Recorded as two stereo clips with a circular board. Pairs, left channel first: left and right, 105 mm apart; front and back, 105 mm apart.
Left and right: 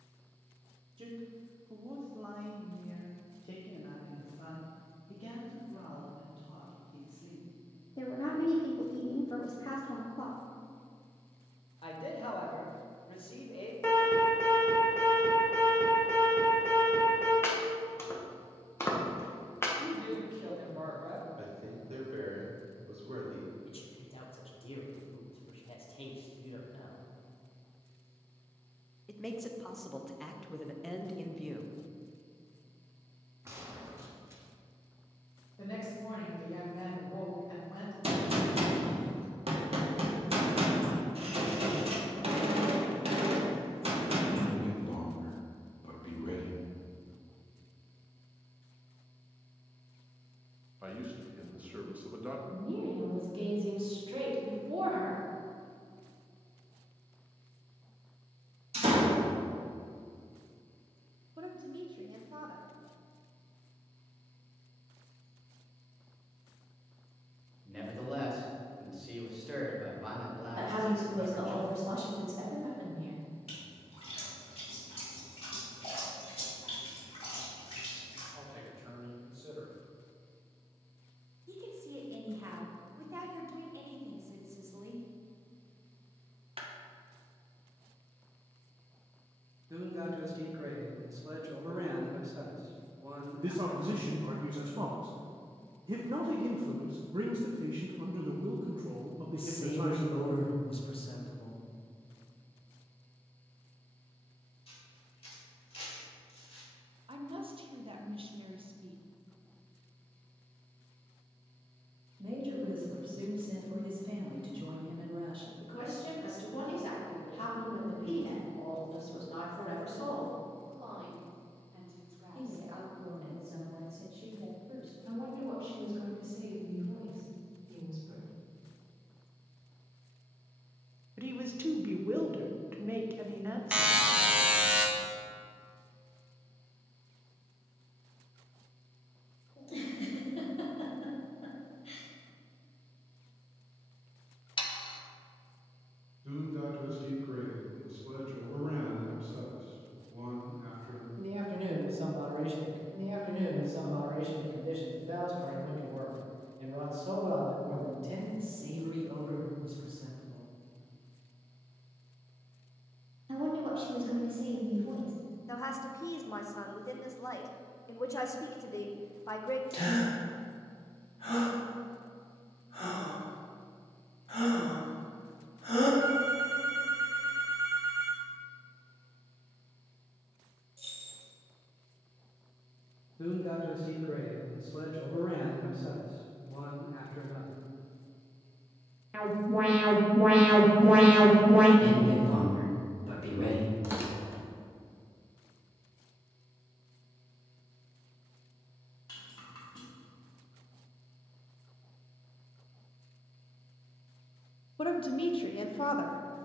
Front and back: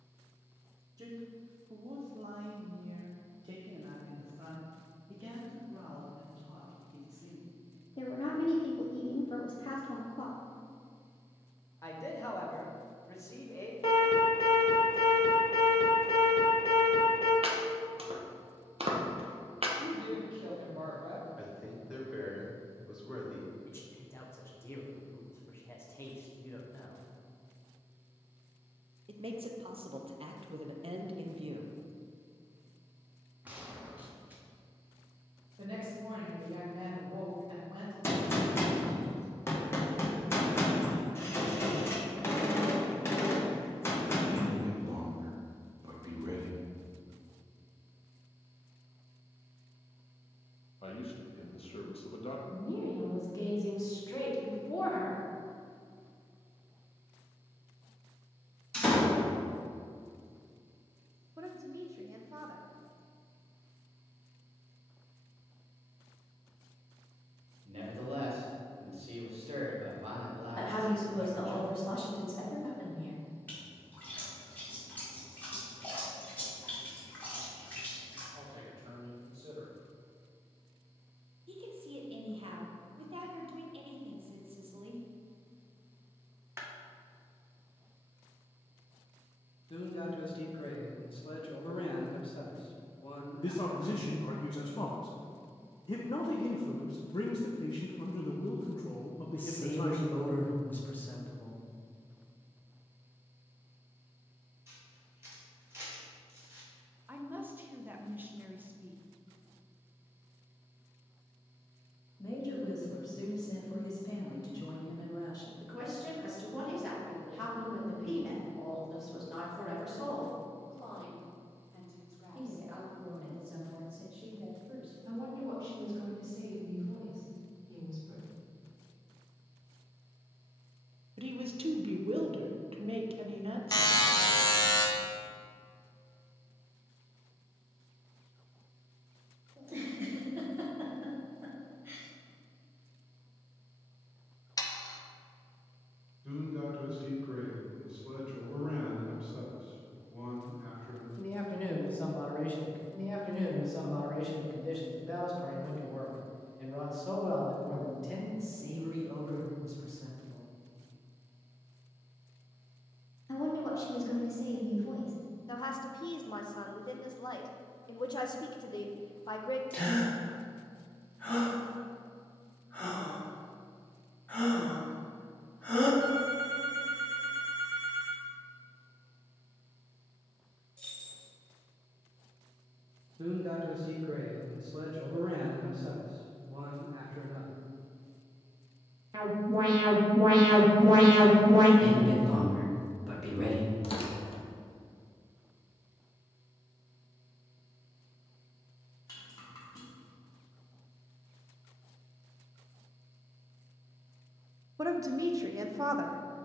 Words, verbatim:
Just who was lying near, taking a nap in the sun, began to growl and talk in deep sleep. There were not many people eating, for it was past one o'clock. I did, however, receive a You didn't kill him, Barbara. I think the bear was worthy. It spit out such dairy foods for chef's taste, you don't know. It makes it possible to act with an end in view. The next morning, the young man awoke and went into It may wait longer, but be ready. I used to be in the service of a doctor. Miriam was gazing straight before her. What of Dimitri and father? Nevertheless, when the sea was stirred by violent clouds... But how do you suppose the Oliver's Washingtons ever got them here? I'll take a turn and consider it. He can see it anyhow, without your doing anything, said Cicely. Soon got to a steep grade when the sledge overran their studies. One this opposition argues as follows. Hypnotic influence brings the patient under the will control of the, the hypnotizer. Same odor was perceptible. I must hear that missionary speak. Major Whistler soon sent for his family to join him in ration. The question as to what exactly would happen when the bee met all this was now forever solved. Climb and do grass. He had outgrown it somewhat since she had first. I wonder what she was going to say of me voice, he whispered. But he was too bewildered to make any answer. Soon got to a steep grade when the sledge overran their studies, one after another. In the afternoon, with some moderation of in the afternoon, with some moderation of conditions, the ballast party went to work and wrought so well that more than ten savory odor was perceptible. I wonder what she was going to say of me voice. Thou hast appeased my son within this light, in which I speak to thee by great. Soon got to a steep grade when the sledge overran their studies, one after another. It may wait longer, but be ready. What of Dimitri and father?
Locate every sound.
1.0 s a man speaking: 125° right, 1.0 m; by 7.5 s 100° left, 2.5 m
8.0 s a woman speaking: 40° left, 0.5 m
11.8 s a man speaking: 60° left, 0.8 m
13.8 s an alarm: 25° left, 1.6 m
17.4 s chopping: 155° left, 0.8 m
19.8 s a woman speaking: 140° right, 1.8 m
21.4 s a man speaking: 100° right, 1.6 m
23.6 s a man speaking: 65° left, 0.9 m
29.1 s a man speaking: straight behind, 0.6 m
33.5 s a gunshot: 125° right, 0.9 m
35.6 s a woman speaking: 140° left, 1.6 m
38.0 s a gunshot: 65° right, 0.9 m
44.3 s a man speaking: 125° left, 1.3 m
50.8 s a man speaking: 15° right, 0.9 m
52.5 s a woman speaking: 60° right, 1.3 m
58.7 s a door slam: 80° right, 1.4 m
61.4 s a woman speaking: 125° right, 0.5 m
67.7 s a man speaking: 175° right, 1.5 m
70.5 s a woman speaking: 65° right, 1.2 m
73.5 s a splash: 75° left, 2 m
78.3 s a man speaking: 150° right, 1.2 m
81.5 s a woman speaking: 150° right, 1.0 m
86.6 s a clap: 115° right, 0.9 m
89.7 s a man speaking: 30° right, 1.1 m
93.4 s a man speaking: 45° right, 0.6 m
99.3 s a man speaking: 70° left, 1.1 m
104.7 s a camera shutter: 115° left, 1.8 m
107.1 s a woman speaking: 110° right, 0.6 m
112.2 s a woman speaking: 50° right, 1.6 m
115.6 s a woman speaking: 95° left, 2 m
120.7 s a woman speaking: 50° right, 1.3 m
122.3 s a woman speaking: 110° right, 1.8 m
125.0 s a woman speaking: 135° right, 2.0 m
131.2 s a woman speaking: 160° right, 0.7 m
133.7 s a buzzer: 15° right, 0.7 m
139.6 s a giggle: 110° left, 1.0 m
144.6 s sawing: 55° left, 0.5 m
146.2 s a man speaking: 100° right, 1.8 m
151.2 s a man speaking: 75° right, 1.0 m
152.9 s a man speaking: 90° right, 1.9 m
158.4 s a man speaking: 120° right, 1.5 m
163.3 s a woman speaking: 55° right, 1.2 m
165.5 s a woman speaking: 35° left, 0.6 m
169.7 s a gasp: 75° left, 1.5 m
176.0 s a phone ringing: 140° right, 0.7 m
180.8 s keys jangling: 80° right, 0.8 m
183.2 s a man speaking: 135° left, 0.8 m
189.1 s an alarm: 160° right, 1.1 m
191.8 s a man speaking: 90° left, 2.5 m
193.8 s tearing paper: 25° right, 0.8 m
199.1 s a rattle: 45° left, 1.5 m
204.8 s a woman speaking: 125° left, 0.5 m